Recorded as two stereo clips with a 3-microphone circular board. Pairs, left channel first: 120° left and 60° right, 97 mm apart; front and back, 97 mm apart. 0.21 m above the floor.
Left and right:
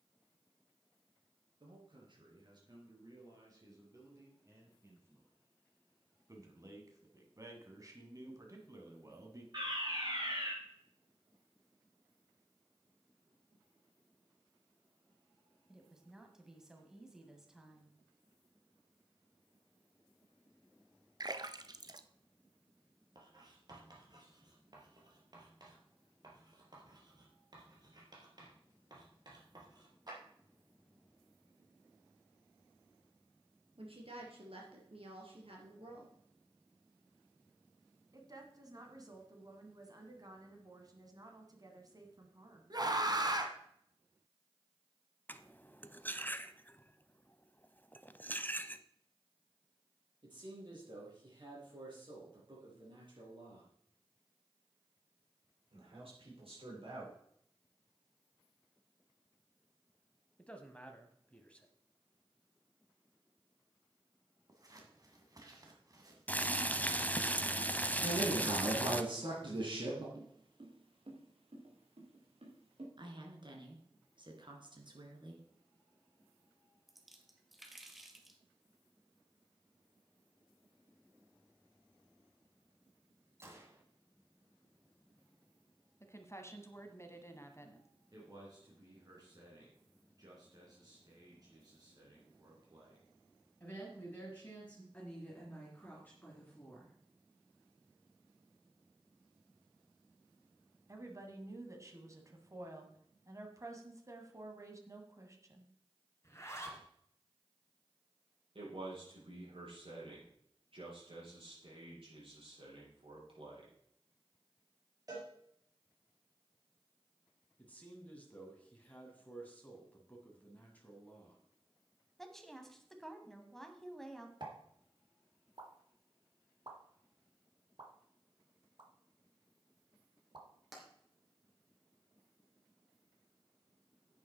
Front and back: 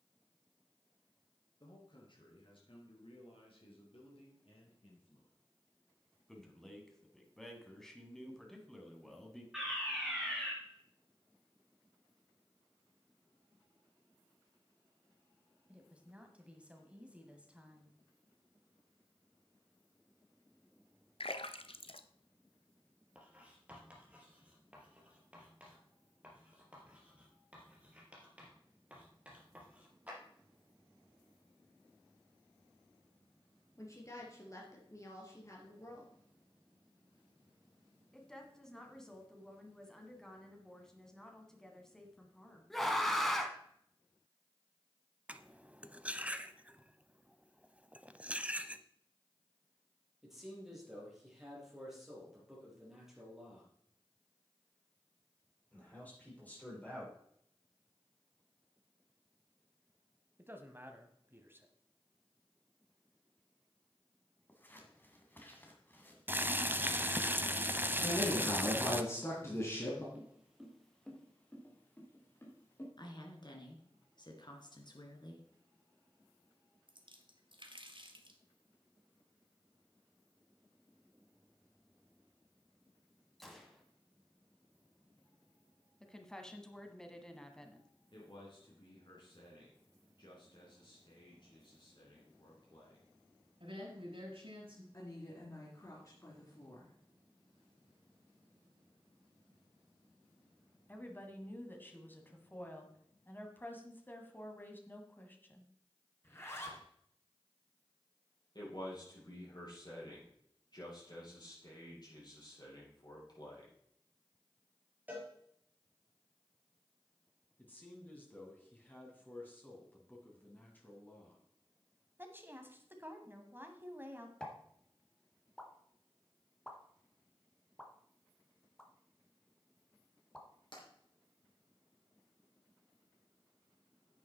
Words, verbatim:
The whole country has come to realize his ability and influence. Gunter Lake, the big banker, she knew particularly well because it was not to be so easy this time. When she died, she left me all she had in the world. If death does not result, the woman who has undergone an abortion is not altogether safe from harm. It seemed as though he had for his soul the book of the natural law. And the house people stirred about. It doesn't matter, Peter said. Anyhow, if I had stuck to the ship... I haven't any, said Constance wearily. The confessions were admitted in evidence. It was to be her setting, just as a stage is a setting for a play. Evidently their chance. Anita and I crouched by the floor. Everybody knew that she was a Trefoil, and her presence therefore raised no question. It was to be her setting, just as a stage is a setting for a play. It seemed as though he had for a soul the book of the natural law. Then she asked the gardener why he lay out.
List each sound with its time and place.
1.6 s a man speaking: 35° right, 3 m; by 5.3 s 5° left, 4.5 m
6.3 s a man speaking: 85° right, 2.0 m
9.5 s a fire alarm: 95° right, 4.5 m
15.7 s a woman speaking: 130° right, 1.5 m
21.2 s a splash: 15° right, 0.7 m
23.1 s writing: 105° right, 3 m
30.1 s a clap: 105° right, 4.5 m
33.8 s a woman speaking: 55° right, 3.5 m
38.1 s a woman speaking: 80° right, 1.8 m
42.7 s a scream: 85° right, 1.5 m
45.3 s cutlery clinking: 135° left, 0.6 m
50.2 s a man speaking: 95° right, 5 m
55.7 s a man speaking: 75° right, 6 m
60.4 s a man speaking: 175° left, 1.0 m
64.5 s scissors: 55° right, 2 m
66.3 s boiling: 160° left, 0.7 m
68.0 s a man speaking: 55° right, 2.5 m
70.2 s footsteps: 105° right, 2.5 m; by 72.9 s 60° right, 4.5 m
73.0 s a woman speaking: 35° right, 2.5 m
76.9 s a splash: 150° right, 1.3 m
83.4 s a gunshot: 85° right, 1.9 m
86.0 s a woman speaking: 80° left, 1.3 m
88.1 s a man speaking: 20° right, 3 m
93.6 s a woman speaking: 170° right, 5 m
94.9 s a woman speaking: 50° left, 3.5 m
100.9 s a woman speaking: 50° right, 1.7 m
106.2 s a zipper: 60° left, 1.9 m
108.5 s a man speaking: 40° right, 6 m
115.1 s a cowbell: 110° right, 3.5 m
117.6 s a man speaking: 55° left, 1.9 m
122.2 s a woman speaking: 160° right, 1.4 m
124.4 s a pop: 80° right, 1.9 m
130.7 s tapping: 25° left, 3.5 m